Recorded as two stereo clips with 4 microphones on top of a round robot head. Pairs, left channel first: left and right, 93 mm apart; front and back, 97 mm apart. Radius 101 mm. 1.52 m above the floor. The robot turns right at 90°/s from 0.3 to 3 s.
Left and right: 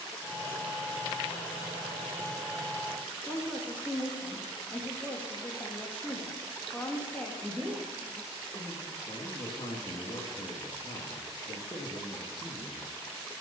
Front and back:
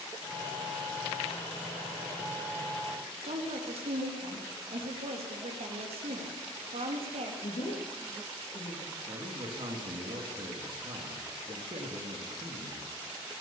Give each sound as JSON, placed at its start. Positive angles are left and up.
{"t": 3.2, "sound": "a woman speaking", "azimuth_deg": 170, "distance_m": 2.5}
{"t": 7.4, "sound": "a woman speaking", "azimuth_deg": -5, "distance_m": 3.0}
{"t": 9.1, "sound": "a man speaking", "azimuth_deg": 145, "distance_m": 2.0}